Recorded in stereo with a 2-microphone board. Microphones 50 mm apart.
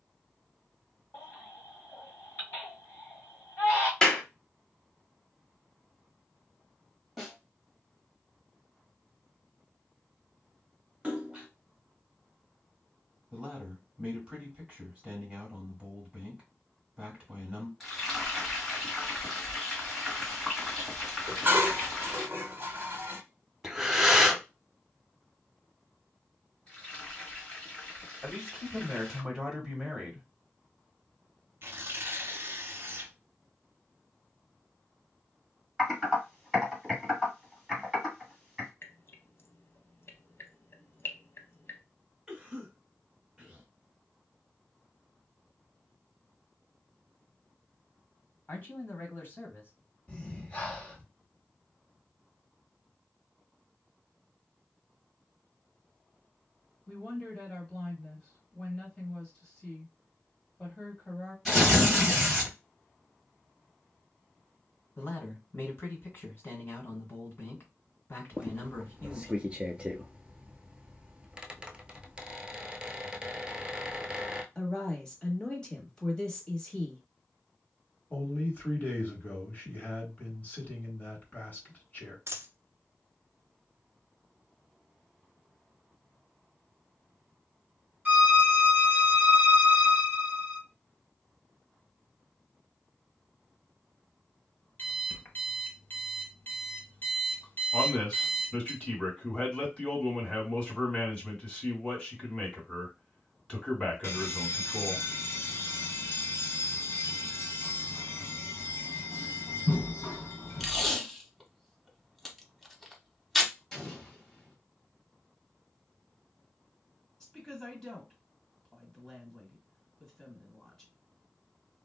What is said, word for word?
The latter made a pretty picture standing out on the bold bank, backed by a number. At least keep him there till my daughter be married. Aren't you in the regular service? We wondered at our blindness, when nothing was to see, but heard Karar. The latter made a pretty picture standing out on the bold bank, backed by a number of huge... Squeaky chair, too. Arise, anoint him, for this is he. Only three days ago she had been sitting in that basket chair. On this, Mister Tebrick, who had let the old woman have most of her management to see what she could make of her, took her back under his own control. Because I don't, replied the landlady with feminine logic.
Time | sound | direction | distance
1.1 | a baby crying | 50° left (ahead or behind) | 1.6 m
4.0 | a clap | 15° left (ahead or behind) | 1.0 m
7.2 | a snare drum | 5° right (ahead or behind) | 1.4 m
11.0 | a splash | 20° right (ahead or behind) | 1.4 m
13.3 | a man speaking | 20° right (ahead or behind) | 1.5 m
17.8 | frying | centre (ahead or behind) | 1.8 m
21.3 | dishes clattering | 40° right (ahead or behind) | 0.9 m
23.6 | breathing | 5° right (ahead or behind) | 0.6 m
26.7 | frying | 20° left (ahead or behind) | 1.4 m
28.2 | a man speaking | 5° right (ahead or behind) | 1.2 m
31.6 | tearing paper | 50° right (ahead or behind) | 0.7 m
35.8 | typing on a keyboard | centre (ahead or behind) | 1.8 m
38.8 | dripping | 55° left (ahead or behind) | 0.6 m
42.3 | a cough | 15° right (ahead or behind) | 1.6 m
48.5 | a man speaking | 40° left (ahead or behind) | 1.8 m
50.1 | breathing | 25° left (ahead or behind) | 1.0 m
56.9 | a woman speaking | 20° left (ahead or behind) | 1.4 m
61.5 | tearing paper | 5° left (ahead or behind) | 1.6 m
65.0 | a man speaking | 45° left (ahead or behind) | 1.6 m
68.3 | a squeak | 15° right (ahead or behind) | 0.6 m
74.5 | a woman speaking | 15° left (ahead or behind) | 1.2 m
78.1 | a man speaking | 35° left (ahead or behind) | 1.3 m
82.3 | a dropped coin | 65° right (ahead or behind) | 0.6 m
88.0 | a violin | 30° right (ahead or behind) | 1.2 m
94.8 | an alarm clock | 40° left (ahead or behind) | 0.8 m
97.7 | a man speaking | 25° left (ahead or behind) | 1.8 m
104.0 | a bell | 55° left (ahead or behind) | 0.6 m
110.6 | tape being pulled | 5° left (ahead or behind) | 0.7 m
113.7 | an explosion | 10° left (ahead or behind) | 1.1 m
117.2 | a woman speaking | 15° left (ahead or behind) | 1.9 m